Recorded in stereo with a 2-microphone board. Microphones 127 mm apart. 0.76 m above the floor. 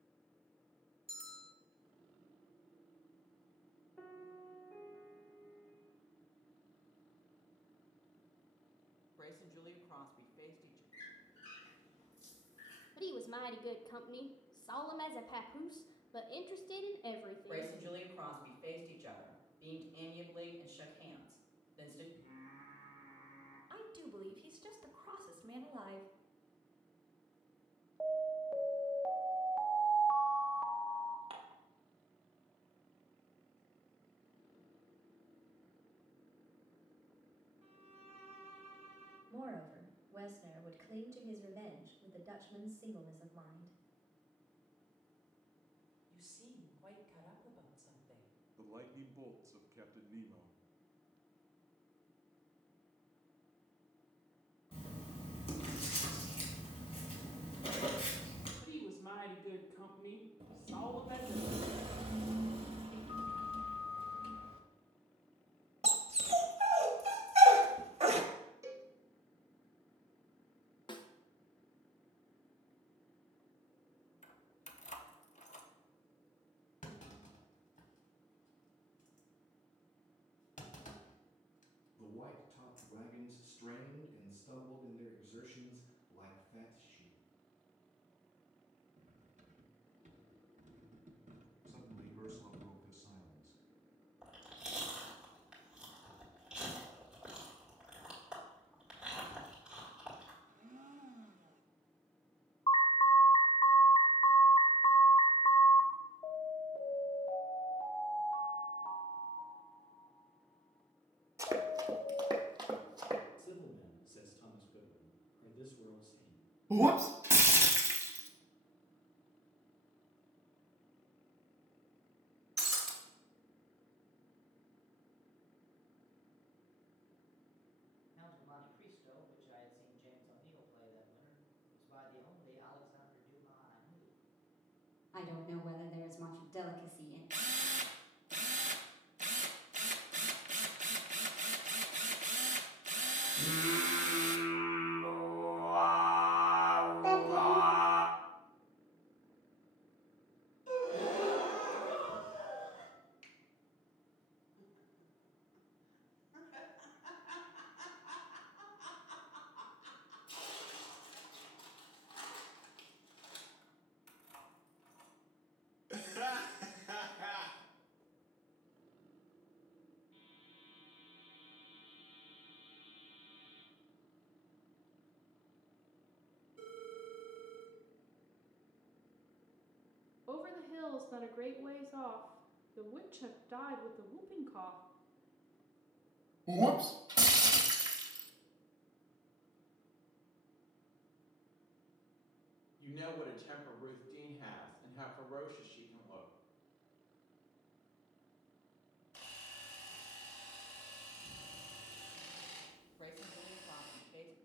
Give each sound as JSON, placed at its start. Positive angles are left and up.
{"t": 1.1, "sound": "a bell", "side_deg": -50, "distance_m": 0.8}
{"t": 4.0, "sound": "a piano", "side_deg": 10, "distance_m": 0.9}
{"t": 9.2, "sound": "a woman speaking", "side_deg": 25, "distance_m": 0.7}
{"t": 10.9, "sound": "a squeak", "side_deg": 30, "distance_m": 3.0}
{"t": 13.0, "sound": "a woman speaking", "side_deg": 35, "distance_m": 0.6}
{"t": 17.5, "sound": "a woman speaking", "side_deg": -30, "distance_m": 2.5}
{"t": 22.1, "sound": "singing", "side_deg": 70, "distance_m": 3.0}
{"t": 23.7, "sound": "a woman speaking", "side_deg": -40, "distance_m": 1.0}
{"t": 28.0, "sound": "an alarm", "side_deg": -5, "distance_m": 0.5}
{"t": 31.3, "sound": "dishes clattering", "side_deg": -50, "distance_m": 0.7}
{"t": 37.6, "sound": "a violin", "side_deg": -60, "distance_m": 0.9}
{"t": 39.3, "sound": "a woman speaking", "side_deg": -25, "distance_m": 1.7}
{"t": 46.1, "sound": "a woman speaking", "side_deg": 0, "distance_m": 2.5}
{"t": 48.6, "sound": "a man speaking", "side_deg": -25, "distance_m": 0.7}
{"t": 54.7, "sound": "writing", "side_deg": 45, "distance_m": 2.0}
{"t": 58.6, "sound": "a woman speaking", "side_deg": 25, "distance_m": 1.1}
{"t": 60.4, "sound": "a sliding door", "side_deg": -45, "distance_m": 0.9}
{"t": 65.8, "sound": "a dog barking", "side_deg": -55, "distance_m": 0.7}
{"t": 68.6, "sound": "a cowbell", "side_deg": -25, "distance_m": 0.9}
{"t": 70.9, "sound": "a snare drum", "side_deg": 35, "distance_m": 0.6}
{"t": 74.2, "sound": "keys jangling", "side_deg": 70, "distance_m": 0.7}
{"t": 76.8, "sound": "a clunk", "side_deg": 90, "distance_m": 1.0}
{"t": 82.0, "sound": "a man speaking", "side_deg": 60, "distance_m": 3.5}
{"t": 89.0, "sound": "cutlery clinking", "side_deg": -70, "distance_m": 0.7}
{"t": 91.7, "sound": "a man speaking", "side_deg": -25, "distance_m": 2.5}
{"t": 94.2, "sound": "chewing", "side_deg": -5, "distance_m": 2.0}
{"t": 100.4, "sound": "a blender", "side_deg": -85, "distance_m": 0.7}
{"t": 102.7, "sound": "an alarm", "side_deg": 45, "distance_m": 0.6}
{"t": 106.2, "sound": "an alarm", "side_deg": 40, "distance_m": 1.3}
{"t": 111.4, "sound": "running footsteps", "side_deg": -25, "distance_m": 0.8}
{"t": 113.4, "sound": "a man speaking", "side_deg": 35, "distance_m": 1.9}
{"t": 116.7, "sound": "breaking glass", "side_deg": -20, "distance_m": 0.8}
{"t": 122.6, "sound": "breaking glass", "side_deg": 5, "distance_m": 1.7}
{"t": 128.2, "sound": "a man speaking", "side_deg": 65, "distance_m": 3.0}
{"t": 135.1, "sound": "a woman speaking", "side_deg": 25, "distance_m": 1.8}
{"t": 137.3, "sound": "a drill", "side_deg": -80, "distance_m": 0.7}
{"t": 143.4, "sound": "singing", "side_deg": 30, "distance_m": 3.5}
{"t": 147.0, "sound": "a child speaking", "side_deg": 20, "distance_m": 2.5}
{"t": 150.7, "sound": "a gasp", "side_deg": 80, "distance_m": 1.4}
{"t": 153.2, "sound": "a finger snap", "side_deg": 75, "distance_m": 1.6}
{"t": 154.6, "sound": "laughter", "side_deg": 65, "distance_m": 2.5}
{"t": 160.3, "sound": "tearing paper", "side_deg": 40, "distance_m": 1.1}
{"t": 163.6, "sound": "keys jangling", "side_deg": 5, "distance_m": 1.6}
{"t": 165.9, "sound": "laughter", "side_deg": -15, "distance_m": 1.1}
{"t": 170.1, "sound": "a buzzer", "side_deg": 60, "distance_m": 3.0}
{"t": 176.6, "sound": "a phone ringing", "side_deg": 40, "distance_m": 3.0}
{"t": 180.3, "sound": "a woman speaking", "side_deg": -15, "distance_m": 0.7}
{"t": 186.5, "sound": "breaking glass", "side_deg": -30, "distance_m": 0.6}
{"t": 192.8, "sound": "a woman speaking", "side_deg": 30, "distance_m": 1.9}
{"t": 199.1, "sound": "a camera shutter", "side_deg": 20, "distance_m": 2.5}
{"t": 203.0, "sound": "a woman speaking", "side_deg": 50, "distance_m": 1.2}